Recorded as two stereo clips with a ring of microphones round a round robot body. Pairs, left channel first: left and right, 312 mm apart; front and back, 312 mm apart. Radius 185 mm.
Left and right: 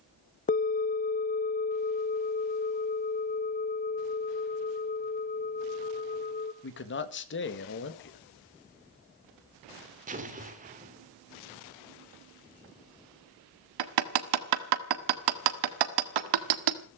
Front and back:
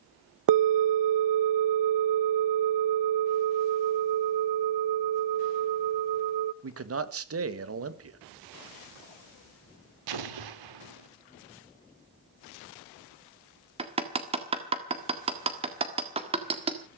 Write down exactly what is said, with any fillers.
We could not stay in Olympia.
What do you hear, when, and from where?
0.5 s a bell: 155° left, 0.7 m
6.6 s a man speaking: 140° left, 1.8 m
10.1 s an explosion: 160° right, 1.9 m
13.8 s hammering: 105° right, 1.5 m